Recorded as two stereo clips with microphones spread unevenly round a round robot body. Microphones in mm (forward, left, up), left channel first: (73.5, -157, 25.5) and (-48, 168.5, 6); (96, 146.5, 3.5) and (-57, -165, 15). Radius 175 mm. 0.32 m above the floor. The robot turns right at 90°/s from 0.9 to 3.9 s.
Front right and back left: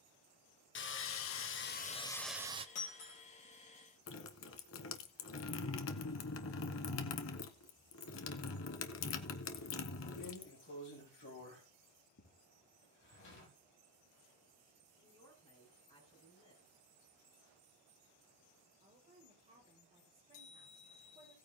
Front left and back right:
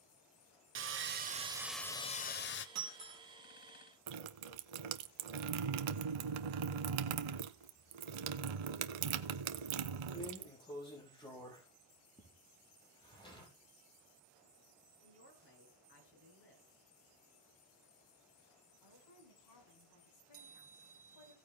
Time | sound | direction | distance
0.8 | sawing | 100° right | 1.0 m
2.8 | breaking glass | 70° right | 4.5 m
4.1 | dripping | 125° right | 1.0 m
10.1 | a drawer | 15° right | 5.5 m
15.0 | a woman speaking | 5° left | 10 m
18.8 | a woman speaking | 35° left | 8.5 m
20.3 | a chime | 60° right | 4 m